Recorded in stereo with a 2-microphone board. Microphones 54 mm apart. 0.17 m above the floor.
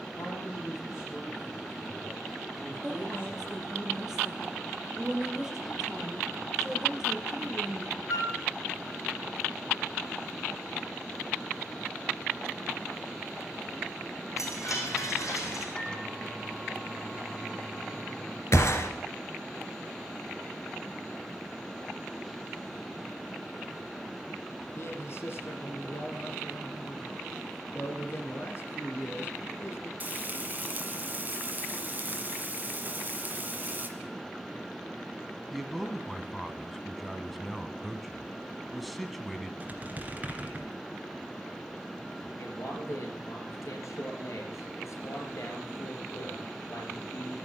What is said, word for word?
Eight hours become more sleep, and when you wish to retire, children take you in. Consistently well enough to though within the last few years. The abode of my fathers, which I was now approaching, was situated in one day, after a short legs, is swung down through the door like a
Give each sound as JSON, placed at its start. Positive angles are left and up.
{"t": 0.1, "sound": "a man speaking", "side_deg": 60, "distance_m": 6.0}
{"t": 2.8, "sound": "a woman speaking", "side_deg": -10, "distance_m": 3.5}
{"t": 8.1, "sound": "a flute", "side_deg": 60, "distance_m": 4.0}
{"t": 14.4, "sound": "a chime", "side_deg": 75, "distance_m": 4.0}
{"t": 15.8, "sound": "a microwave", "side_deg": 15, "distance_m": 1.0}
{"t": 18.5, "sound": "a gunshot", "side_deg": 60, "distance_m": 1.9}
{"t": 24.8, "sound": "a man speaking", "side_deg": 50, "distance_m": 2.5}
{"t": 30.0, "sound": "frying", "side_deg": -35, "distance_m": 1.8}
{"t": 35.5, "sound": "a man speaking", "side_deg": 0, "distance_m": 1.2}
{"t": 39.6, "sound": "a squeak", "side_deg": -30, "distance_m": 1.8}
{"t": 42.4, "sound": "a man speaking", "side_deg": 65, "distance_m": 4.0}